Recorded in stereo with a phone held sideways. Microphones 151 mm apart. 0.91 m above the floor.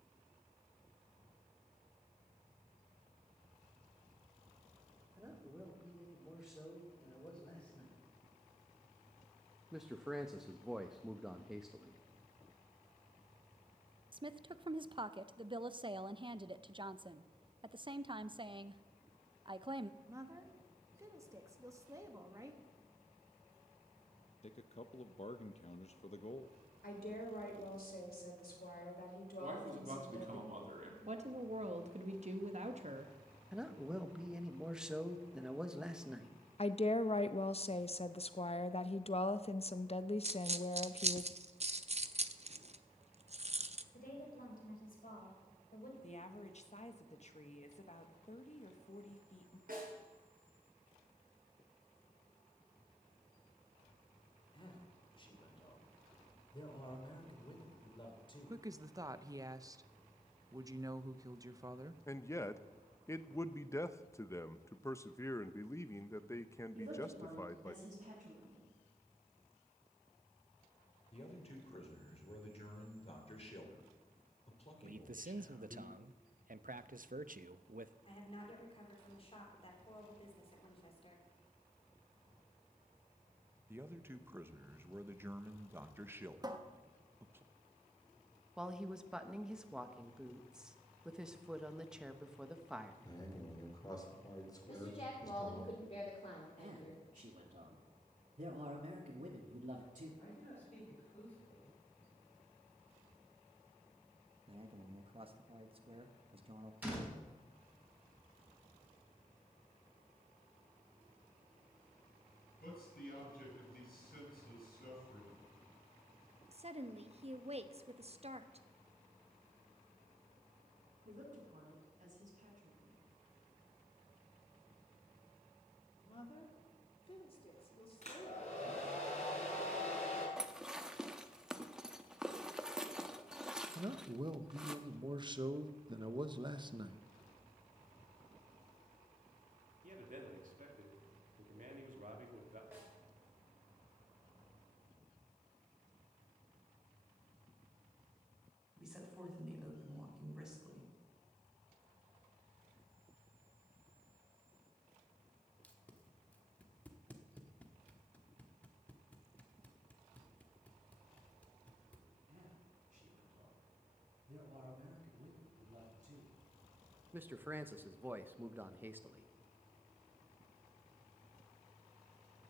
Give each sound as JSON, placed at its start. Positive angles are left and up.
{"t": 5.2, "sound": "a man speaking", "side_deg": -15, "distance_m": 2.0}
{"t": 9.7, "sound": "a man speaking", "side_deg": 0, "distance_m": 0.7}
{"t": 14.1, "sound": "a woman speaking", "side_deg": -35, "distance_m": 0.5}
{"t": 20.0, "sound": "a woman speaking", "side_deg": -20, "distance_m": 1.4}
{"t": 24.4, "sound": "a man speaking", "side_deg": 45, "distance_m": 0.6}
{"t": 26.8, "sound": "a woman speaking", "side_deg": 80, "distance_m": 3.5}
{"t": 29.4, "sound": "a man speaking", "side_deg": -55, "distance_m": 3.0}
{"t": 31.1, "sound": "a woman speaking", "side_deg": -50, "distance_m": 0.9}
{"t": 33.5, "sound": "a man speaking", "side_deg": -5, "distance_m": 1.1}
{"t": 36.6, "sound": "a woman speaking", "side_deg": 40, "distance_m": 0.6}
{"t": 40.2, "sound": "a dropped coin", "side_deg": -45, "distance_m": 0.5}
{"t": 43.9, "sound": "a woman speaking", "side_deg": 75, "distance_m": 4.0}
{"t": 46.0, "sound": "a woman speaking", "side_deg": 50, "distance_m": 1.2}
{"t": 49.7, "sound": "a snare drum", "side_deg": -65, "distance_m": 6.0}
{"t": 54.5, "sound": "a man speaking", "side_deg": 35, "distance_m": 3.0}
{"t": 58.5, "sound": "a woman speaking", "side_deg": -25, "distance_m": 0.5}
{"t": 62.1, "sound": "a man speaking", "side_deg": 20, "distance_m": 0.6}
{"t": 66.8, "sound": "a woman speaking", "side_deg": -50, "distance_m": 6.5}
{"t": 71.1, "sound": "a man speaking", "side_deg": 45, "distance_m": 3.0}
{"t": 74.8, "sound": "a man speaking", "side_deg": -65, "distance_m": 0.6}
{"t": 78.0, "sound": "a woman speaking", "side_deg": 40, "distance_m": 3.5}
{"t": 83.7, "sound": "a man speaking", "side_deg": -15, "distance_m": 0.8}
{"t": 86.4, "sound": "a cupboard door", "side_deg": -25, "distance_m": 1.1}
{"t": 88.6, "sound": "a woman speaking", "side_deg": -5, "distance_m": 1.1}
{"t": 93.0, "sound": "a man speaking", "side_deg": 25, "distance_m": 3.0}
{"t": 94.7, "sound": "a woman speaking", "side_deg": 45, "distance_m": 2.5}
{"t": 96.6, "sound": "a man speaking", "side_deg": -60, "distance_m": 1.7}
{"t": 100.2, "sound": "a man speaking", "side_deg": 50, "distance_m": 4.5}
{"t": 104.5, "sound": "a man speaking", "side_deg": -35, "distance_m": 1.3}
{"t": 106.8, "sound": "a door slam", "side_deg": -10, "distance_m": 4.0}
{"t": 112.6, "sound": "a man speaking", "side_deg": 85, "distance_m": 7.5}
{"t": 116.5, "sound": "a woman speaking", "side_deg": -45, "distance_m": 0.9}
{"t": 121.0, "sound": "a woman speaking", "side_deg": -55, "distance_m": 5.5}
{"t": 126.0, "sound": "a woman speaking", "side_deg": 40, "distance_m": 2.5}
{"t": 128.0, "sound": "a hair dryer", "side_deg": 50, "distance_m": 4.5}
{"t": 130.4, "sound": "dishes clattering", "side_deg": -5, "distance_m": 0.8}
{"t": 133.8, "sound": "a man speaking", "side_deg": -30, "distance_m": 0.7}
{"t": 139.8, "sound": "a man speaking", "side_deg": -60, "distance_m": 2.5}
{"t": 142.7, "sound": "a snare drum", "side_deg": -15, "distance_m": 5.0}
{"t": 148.8, "sound": "a woman speaking", "side_deg": -5, "distance_m": 4.5}
{"t": 155.6, "sound": "tape being pulled", "side_deg": 10, "distance_m": 1.2}
{"t": 162.3, "sound": "a man speaking", "side_deg": -50, "distance_m": 6.0}
{"t": 167.1, "sound": "a man speaking", "side_deg": -15, "distance_m": 0.8}